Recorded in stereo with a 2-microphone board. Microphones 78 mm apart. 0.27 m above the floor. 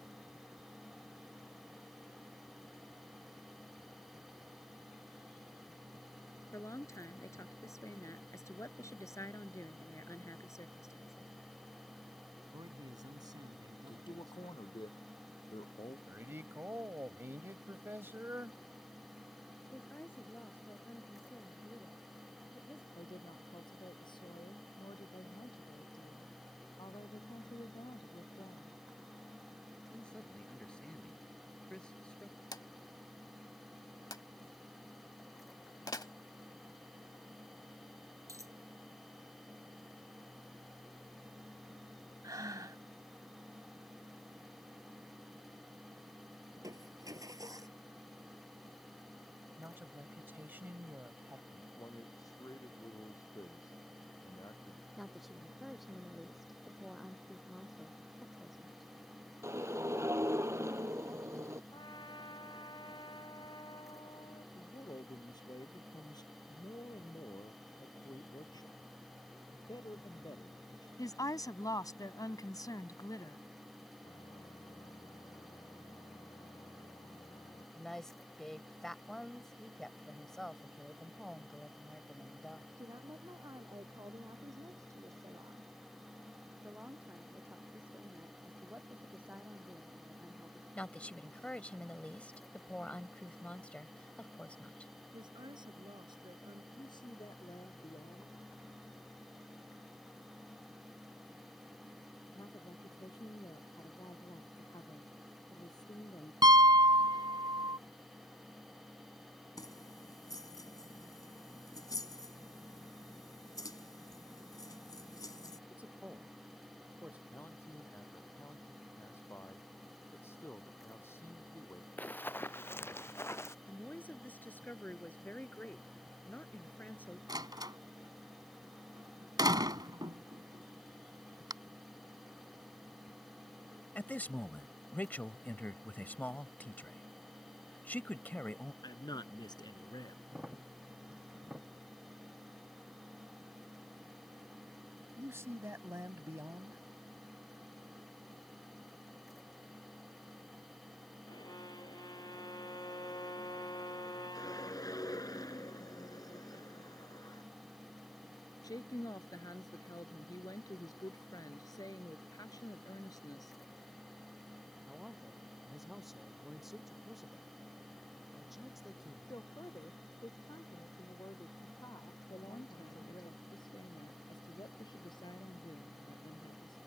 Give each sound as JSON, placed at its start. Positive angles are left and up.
{"t": 6.5, "sound": "a woman speaking", "side_deg": 40}
{"t": 12.5, "sound": "a man speaking", "side_deg": -60}
{"t": 13.9, "sound": "a man speaking", "side_deg": 80}
{"t": 16.1, "sound": "a man speaking", "side_deg": -30}
{"t": 19.7, "sound": "a woman speaking", "side_deg": 25}
{"t": 22.9, "sound": "a woman speaking", "side_deg": 80}
{"t": 29.9, "sound": "a man speaking", "side_deg": 10}
{"t": 32.5, "sound": "a drawer", "side_deg": 55}
{"t": 38.3, "sound": "a dropped coin", "side_deg": -45}
{"t": 42.2, "sound": "breathing", "side_deg": -50}
{"t": 46.6, "sound": "crushing", "side_deg": -45}
{"t": 49.6, "sound": "a woman speaking", "side_deg": -25}
{"t": 51.5, "sound": "a man speaking", "side_deg": 45}
{"t": 55.0, "sound": "a woman speaking", "side_deg": 0}
{"t": 59.4, "sound": "a whoosh", "side_deg": -40}
{"t": 61.7, "sound": "a trumpet", "side_deg": 75}
{"t": 64.5, "sound": "a man speaking", "side_deg": 60}
{"t": 71.0, "sound": "a woman speaking", "side_deg": 55}
{"t": 74.0, "sound": "a microwave", "side_deg": 80}
{"t": 77.8, "sound": "a woman speaking", "side_deg": 5}
{"t": 82.8, "sound": "a woman speaking", "side_deg": -45}
{"t": 86.6, "sound": "a woman speaking", "side_deg": -20}
{"t": 90.8, "sound": "a woman speaking", "side_deg": 15}
{"t": 95.1, "sound": "a woman speaking", "side_deg": -70}
{"t": 96.7, "sound": "a man speaking", "side_deg": 65}
{"t": 102.3, "sound": "a woman speaking", "side_deg": 55}
{"t": 106.4, "sound": "a piano", "side_deg": -65}
{"t": 109.6, "sound": "keys jangling", "side_deg": 55}
{"t": 115.7, "sound": "a man speaking", "side_deg": -20}
{"t": 117.3, "sound": "a man speaking", "side_deg": 35}
{"t": 122.0, "sound": "running footsteps", "side_deg": 25}
{"t": 123.7, "sound": "a woman speaking", "side_deg": 20}
{"t": 127.3, "sound": "a door slam", "side_deg": -60}
{"t": 133.9, "sound": "a man speaking", "side_deg": 20}
{"t": 138.8, "sound": "a man speaking", "side_deg": 65}
{"t": 140.3, "sound": "a crack", "side_deg": -10}
{"t": 145.2, "sound": "a man speaking", "side_deg": -35}
{"t": 151.3, "sound": "a violin", "side_deg": 55}
{"t": 154.3, "sound": "a whoosh", "side_deg": 50}
{"t": 158.6, "sound": "a woman speaking", "side_deg": 50}
{"t": 164.8, "sound": "a man speaking", "side_deg": 0}
{"t": 169.3, "sound": "a woman speaking", "side_deg": 50}
{"t": 172.3, "sound": "a woman speaking", "side_deg": 70}